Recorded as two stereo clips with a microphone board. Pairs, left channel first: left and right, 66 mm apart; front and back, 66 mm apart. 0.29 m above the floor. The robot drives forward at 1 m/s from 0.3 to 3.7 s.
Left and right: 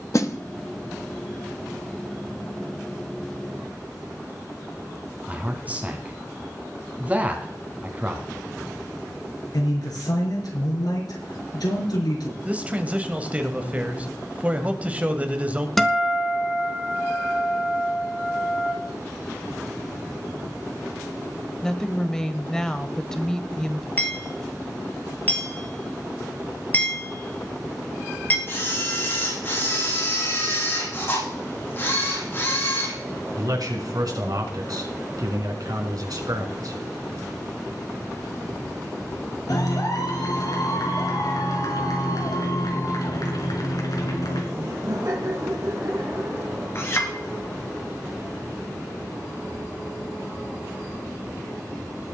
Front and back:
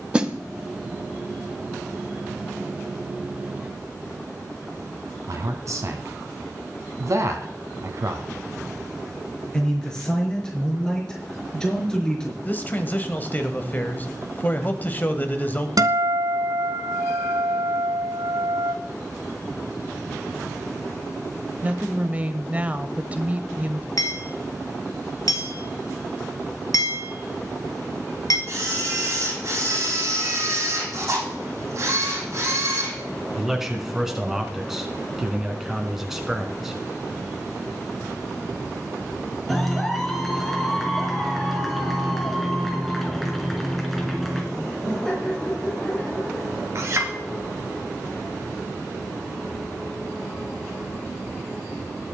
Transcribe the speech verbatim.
My heart sank. That, I cried. And in the silent moonlight, John Dolittle. This transitional state of affairs, where I hope to show that it is open. Nothing remained now but to meet him. He lectured first on optics, giving an account of his experiments.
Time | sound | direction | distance
0.1 | a snare drum | 110° left | 0.9 m
5.3 | a man speaking | 155° right | 2.5 m
9.5 | a man speaking | 80° left | 5 m
12.4 | a man speaking | 40° right | 1.8 m
15.8 | a guitar | 175° left | 1.3 m
21.6 | a woman speaking | 160° left | 1.1 m
24.0 | hammering | 25° left | 2.5 m
28.5 | a camera shutter | 140° left | 7.5 m
33.4 | a man speaking | 95° right | 3 m
39.5 | a clap | 90° left | 3.5 m
44.5 | laughter | 80° right | 2.5 m
46.8 | a clink | 140° left | 3.5 m